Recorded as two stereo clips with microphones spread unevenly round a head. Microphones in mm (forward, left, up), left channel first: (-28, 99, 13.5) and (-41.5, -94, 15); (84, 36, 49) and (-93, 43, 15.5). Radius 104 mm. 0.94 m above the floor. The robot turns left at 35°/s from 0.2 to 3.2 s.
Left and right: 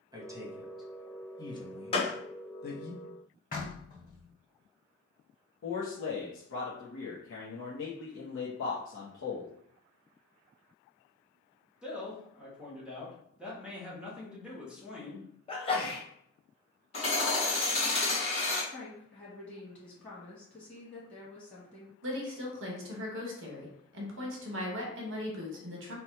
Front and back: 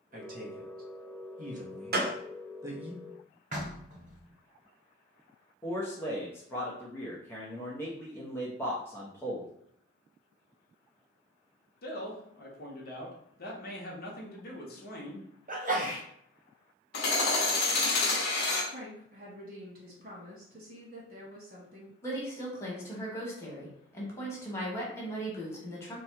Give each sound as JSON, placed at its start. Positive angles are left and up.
{"t": 0.1, "sound": "a man speaking", "azimuth_deg": -165, "distance_m": 1.1}
{"t": 1.9, "sound": "a gunshot", "azimuth_deg": 150, "distance_m": 0.8}
{"t": 3.5, "sound": "knocking", "azimuth_deg": 135, "distance_m": 1.6}
{"t": 5.6, "sound": "a man speaking", "azimuth_deg": 80, "distance_m": 0.9}
{"t": 11.8, "sound": "a man speaking", "azimuth_deg": -10, "distance_m": 1.1}
{"t": 15.5, "sound": "a sneeze", "azimuth_deg": 145, "distance_m": 1.3}
{"t": 16.9, "sound": "hammering", "azimuth_deg": 25, "distance_m": 1.0}
{"t": 18.7, "sound": "a woman speaking", "azimuth_deg": 155, "distance_m": 1.3}
{"t": 22.0, "sound": "a woman speaking", "azimuth_deg": -85, "distance_m": 1.0}